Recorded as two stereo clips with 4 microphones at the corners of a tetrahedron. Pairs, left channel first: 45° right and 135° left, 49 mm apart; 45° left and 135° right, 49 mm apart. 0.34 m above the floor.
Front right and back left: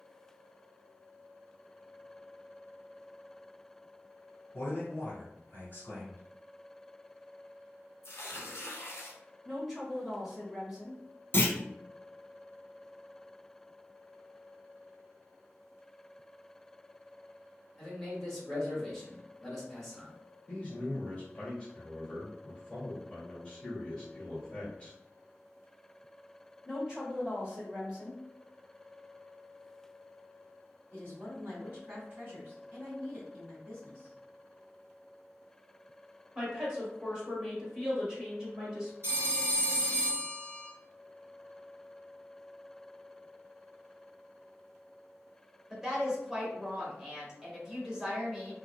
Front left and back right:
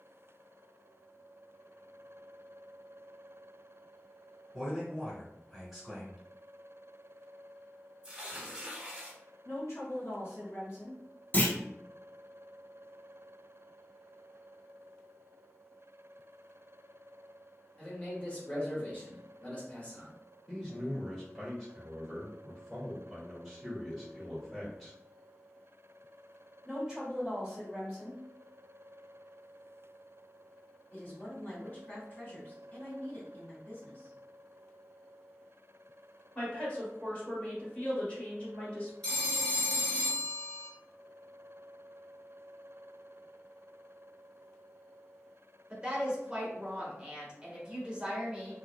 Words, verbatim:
Boiling water, I exclaimed. No trouble at all, said Remsen. Having made this reservation, let us pass on. These numerous bites, however, were followed by no serious ill effects. No trouble at all, said Remsen. It is one of my witchcraft treasures, and I need it in my business. My pets, of course, were made to feel the change in my dis... But that is quite wrong, Aunt, and if you desire me...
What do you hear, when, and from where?
4.5 s a man speaking: 50° right, 1.4 m
8.0 s tearing paper: 60° right, 0.8 m
9.4 s a woman speaking: 60° left, 1.8 m
11.3 s a clunk: 5° right, 0.7 m
17.8 s a man speaking: 35° left, 1.1 m
20.5 s a man speaking: 30° right, 1.4 m
26.6 s a woman speaking: 160° left, 1.4 m
30.9 s a woman speaking: 95° left, 1.6 m
36.4 s a woman speaking: 70° left, 1.3 m
39.0 s a phone ringing: 120° left, 1.7 m
45.7 s a woman speaking: 175° right, 0.9 m